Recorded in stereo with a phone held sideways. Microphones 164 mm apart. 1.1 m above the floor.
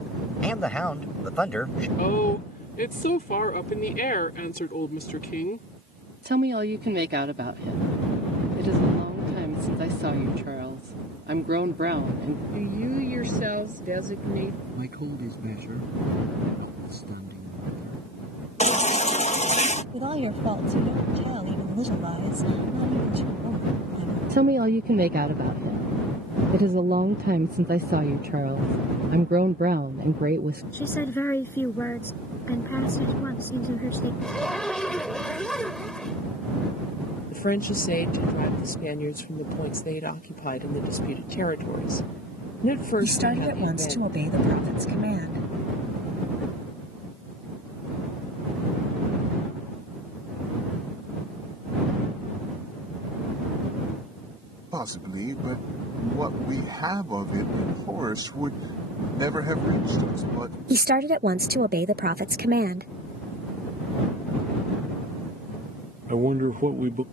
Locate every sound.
0.4 s a man speaking: 5° left (ahead or behind)
2.0 s a woman speaking: 65° left (ahead or behind)
6.2 s a woman speaking: 85° right
12.5 s a woman speaking: 55° right (ahead or behind)
14.7 s a man speaking: 80° right
18.6 s a baby crying: 45° left (ahead or behind)
19.9 s a woman speaking: 40° right (ahead or behind)
24.3 s a woman speaking: 65° right (ahead or behind)
30.7 s a woman speaking: 15° left (ahead or behind)
34.2 s a zipper: 5° left (ahead or behind)
37.3 s a woman speaking: 60° left (ahead or behind)
43.0 s a woman speaking: 90° right
54.7 s a man speaking: 25° right (ahead or behind)
60.7 s a woman speaking: 70° right (ahead or behind)
66.1 s a man speaking: 55° right (ahead or behind)